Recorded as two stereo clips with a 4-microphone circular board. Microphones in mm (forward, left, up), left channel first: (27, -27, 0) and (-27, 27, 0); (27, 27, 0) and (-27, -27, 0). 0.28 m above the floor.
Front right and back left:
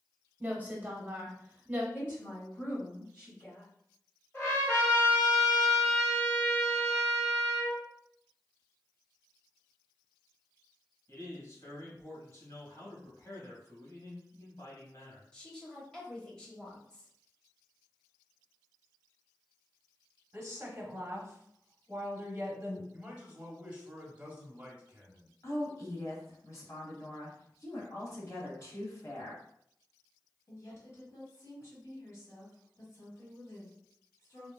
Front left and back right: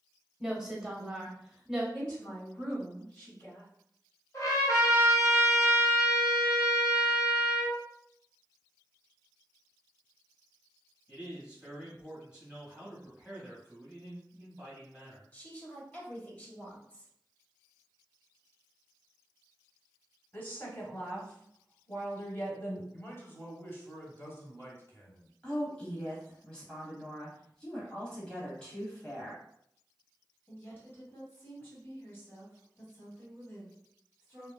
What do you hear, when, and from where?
0.4 s a woman speaking: 155° left, 1.0 m
1.9 s a woman speaking: 10° right, 1.7 m
4.3 s a trumpet: 5° left, 1.7 m
11.1 s a man speaking: 65° right, 1.9 m
15.3 s a woman speaking: 15° left, 0.9 m
20.3 s a woman speaking: 85° left, 1.1 m
22.9 s a man speaking: 75° left, 1.0 m
25.4 s a woman speaking: 30° right, 1.4 m
30.5 s a woman speaking: 10° right, 1.8 m